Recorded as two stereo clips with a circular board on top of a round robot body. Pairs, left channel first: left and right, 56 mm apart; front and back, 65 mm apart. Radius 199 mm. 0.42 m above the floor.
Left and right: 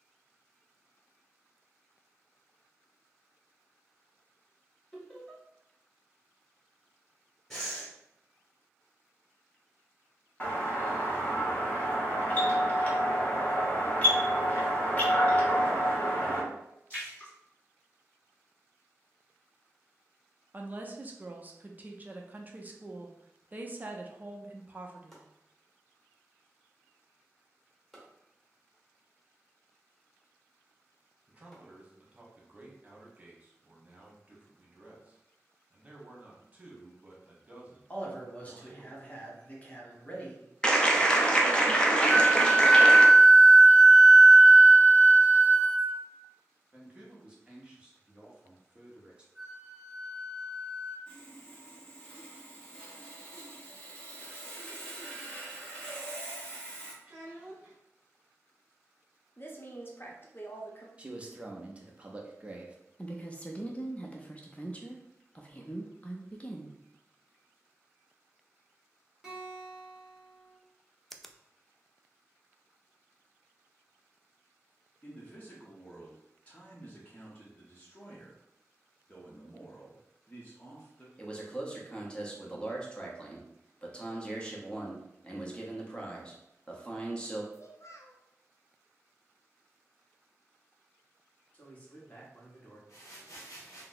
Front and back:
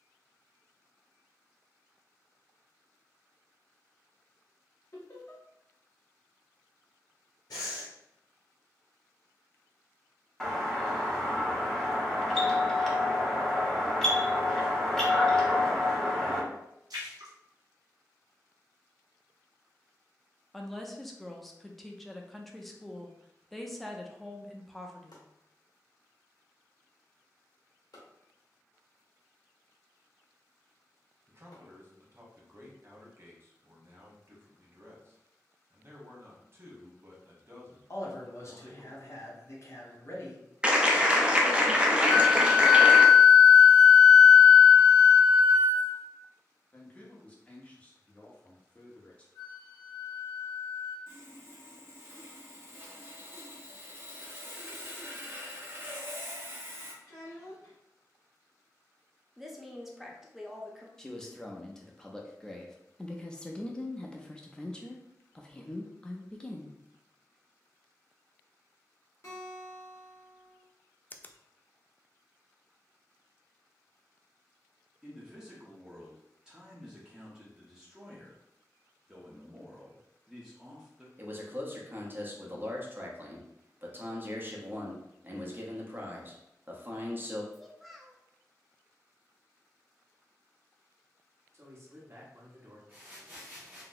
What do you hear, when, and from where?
4.9 s laughter: 10° left, 1.9 m
7.5 s breathing: 5° left, 1.1 m
10.4 s a doorbell: 75° left, 1.2 m
16.9 s a splash: 155° left, 1.1 m
20.5 s a woman speaking: 85° right, 0.7 m
25.1 s chopping: 5° left, 1.2 m
31.3 s a man speaking: 145° right, 1.3 m
37.9 s a man speaking: 30° left, 1.3 m
40.6 s a clap: 135° left, 0.8 m
42.1 s a flute: 20° right, 1.9 m
46.7 s a man speaking: 40° right, 1.3 m
49.4 s a flute: straight ahead, 2.0 m
51.1 s sawing: 145° left, 1.2 m
57.0 s a child speaking: 25° right, 0.9 m
59.4 s a woman speaking: 95° left, 1.0 m
61.0 s a man speaking: 70° right, 0.8 m
63.0 s a woman speaking: 60° left, 0.7 m
69.2 s a guitar: 10° right, 1.9 m
71.1 s a finger snap: 5° left, 0.5 m
75.0 s a man speaking: 115° left, 1.1 m
81.2 s a man speaking: 150° left, 1.1 m
87.5 s a child speaking: 90° left, 0.9 m
91.5 s a man speaking: 145° left, 1.3 m
92.9 s crumpling: 115° left, 0.7 m